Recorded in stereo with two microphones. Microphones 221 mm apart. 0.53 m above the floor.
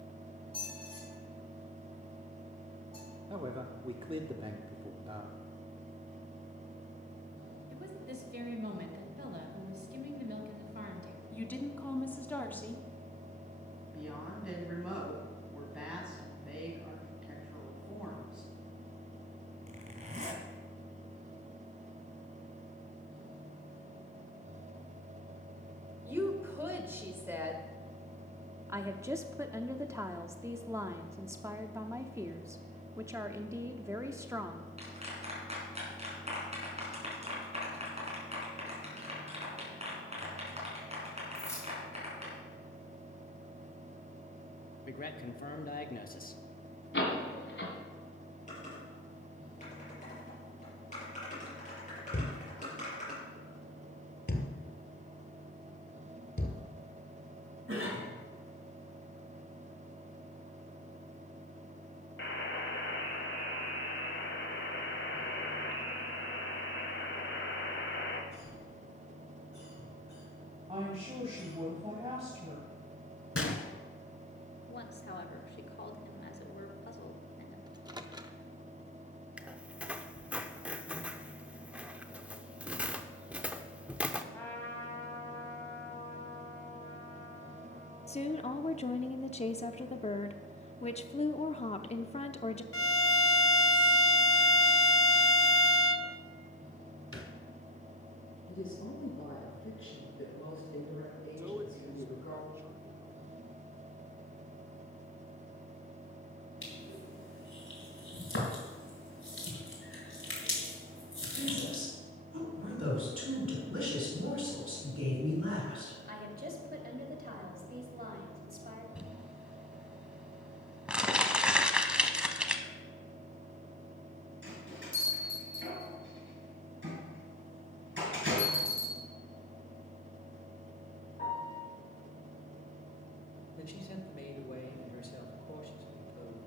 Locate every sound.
0.5 s a squeak: 25° left (ahead or behind), 3 m
3.3 s a man speaking: 25° right (ahead or behind), 0.7 m
7.7 s a woman speaking: 45° right (ahead or behind), 1.9 m
11.3 s a woman speaking: 10° left (ahead or behind), 1.0 m
13.9 s a woman speaking: 5° right (ahead or behind), 4.5 m
19.7 s a zipper: 40° right (ahead or behind), 3 m
26.1 s a woman speaking: 10° right (ahead or behind), 1.6 m
28.7 s a woman speaking: 15° right (ahead or behind), 0.7 m
34.8 s a clap: 30° right (ahead or behind), 4 m
41.4 s keys jangling: 10° left (ahead or behind), 4.5 m
44.9 s a man speaking: 40° left (ahead or behind), 0.9 m
46.9 s a door slam: 60° left (ahead or behind), 2.5 m
48.5 s typing on a keyboard: 35° left (ahead or behind), 6.5 m
52.1 s a thud: 45° left (ahead or behind), 1.7 m
57.7 s a cough: 70° right (ahead or behind), 3.5 m
62.2 s a buzzer: 65° left (ahead or behind), 1.8 m
68.3 s a cough: 40° left (ahead or behind), 5.5 m
70.7 s a woman speaking: 30° right (ahead or behind), 2.5 m
73.3 s a gunshot: 80° left, 1.4 m
74.7 s a woman speaking: 50° left (ahead or behind), 1.0 m
77.7 s a microwave: 20° right (ahead or behind), 0.6 m
79.4 s a squeak: 5° right (ahead or behind), 0.7 m
84.3 s a trumpet: 10° left (ahead or behind), 3 m
88.1 s a woman speaking: 30° left (ahead or behind), 0.7 m
92.7 s a violin: 70° left (ahead or behind), 0.6 m
97.1 s a thud: 75° right (ahead or behind), 1.3 m
98.5 s a woman speaking: 60° left (ahead or behind), 5.5 m
101.4 s a man speaking: 10° right (ahead or behind), 1.0 m
106.6 s crushing: 70° left (ahead or behind), 3.5 m
111.3 s a woman speaking: 70° right (ahead or behind), 5 m
116.0 s a woman speaking: 45° right (ahead or behind), 2.5 m
119.0 s crumpling: 5° right (ahead or behind), 0.9 m
124.4 s a bell: 55° right (ahead or behind), 6.5 m
131.2 s a piano: 35° left (ahead or behind), 6.5 m
133.6 s a man speaking: 40° left (ahead or behind), 1.7 m